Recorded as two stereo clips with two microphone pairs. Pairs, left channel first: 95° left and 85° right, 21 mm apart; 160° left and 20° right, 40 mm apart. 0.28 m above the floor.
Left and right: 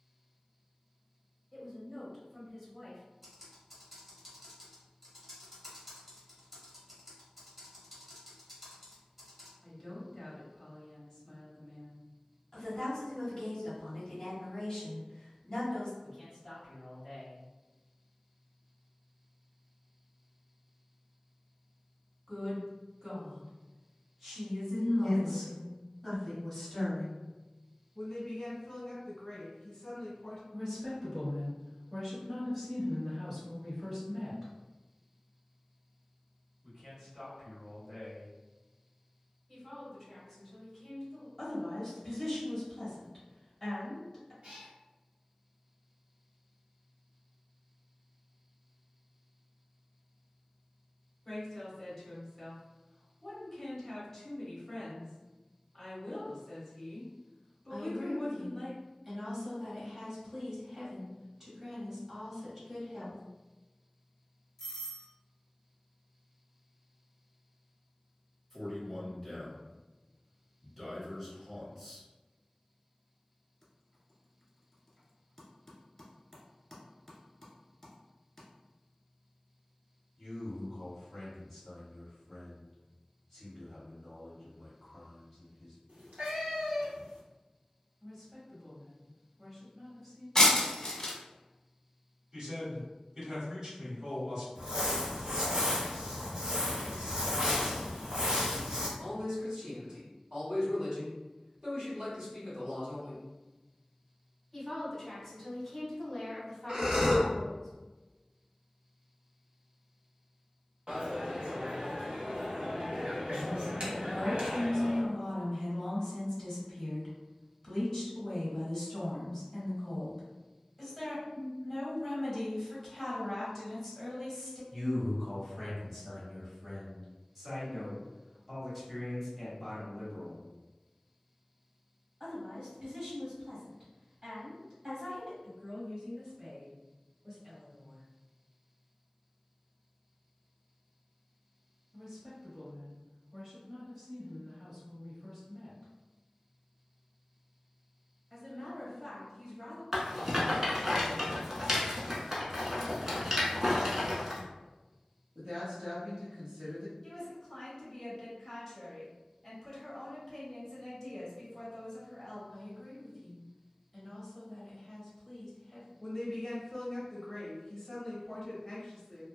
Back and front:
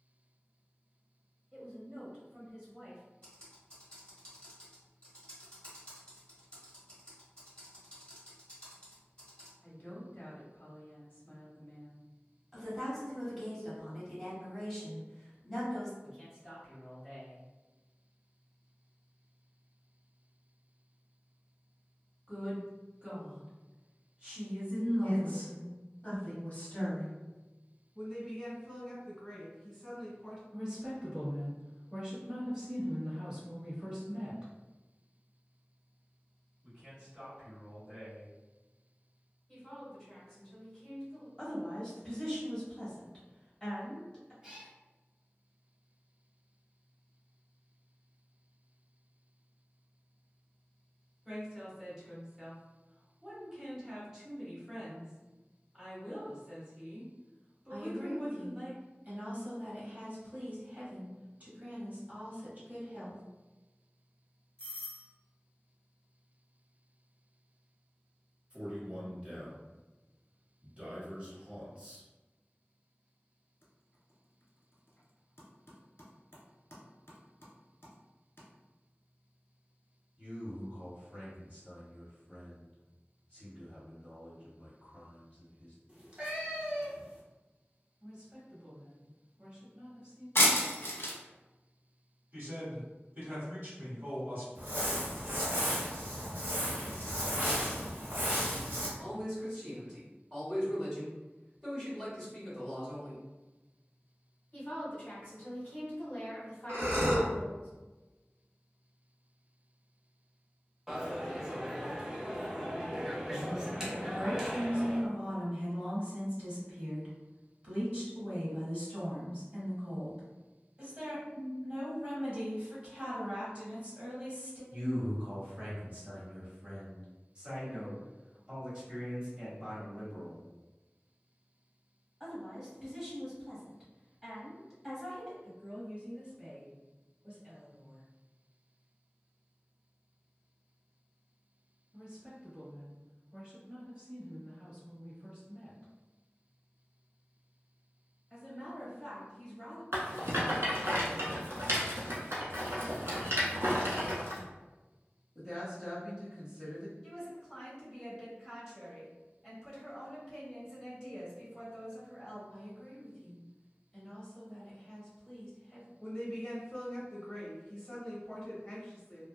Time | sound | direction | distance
1.5 | a woman speaking | 10° left | 0.9 m
3.2 | typing on a keyboard | 170° right | 1.1 m
9.6 | a woman speaking | 170° left | 1.0 m
12.5 | a woman speaking | 85° left | 1.1 m
16.0 | a man speaking | 95° right | 1.7 m
22.3 | a woman speaking | 45° right | 1.4 m
25.0 | a woman speaking | 165° left | 1.2 m
27.9 | a woman speaking | 60° left | 1.4 m
30.5 | a woman speaking | 50° right | 1.1 m
36.6 | a man speaking | 15° right | 1.5 m
39.5 | a woman speaking | 135° right | 1.5 m
41.4 | a woman speaking | 150° left | 1.1 m
44.4 | a cat meowing | 100° right | 1.5 m
51.2 | a woman speaking | 45° left | 1.0 m
57.7 | a woman speaking | 20° right | 1.2 m
64.6 | a doorbell | 140° left | 1.3 m
68.5 | a man speaking | 5° right | 1.3 m
73.6 | typing on a keyboard | 170° left | 0.8 m
80.2 | a man speaking | 5° right | 1.8 m
85.9 | a cat meowing | 90° right | 1.4 m
88.0 | a woman speaking | 20° left | 1.0 m
90.3 | breaking glass | 155° left | 0.6 m
92.3 | a man speaking | 20° right | 1.4 m
94.5 | crumpling | 50° right | 1.0 m
99.0 | a man speaking | 95° right | 1.5 m
104.5 | a woman speaking | 175° left | 1.2 m
106.7 | breathing | 30° right | 0.8 m
110.9 | a dropped coin | 100° right | 0.9 m
114.0 | a woman speaking | 20° left | 1.2 m
120.8 | a woman speaking | 15° left | 1.2 m
124.7 | a man speaking | 5° left | 1.2 m
127.3 | a man speaking | 10° left | 1.1 m
132.2 | a woman speaking | 110° right | 1.5 m
135.4 | a woman speaking | 50° right | 1.4 m
141.9 | a woman speaking | 35° right | 1.1 m
148.3 | a woman speaking | 170° right | 1.5 m
149.9 | a rattle | 15° right | 0.7 m
155.3 | a woman speaking | 85° right | 1.2 m
157.0 | a woman speaking | 20° left | 0.9 m
162.5 | a woman speaking | 160° left | 1.2 m
166.0 | a woman speaking | 145° left | 1.0 m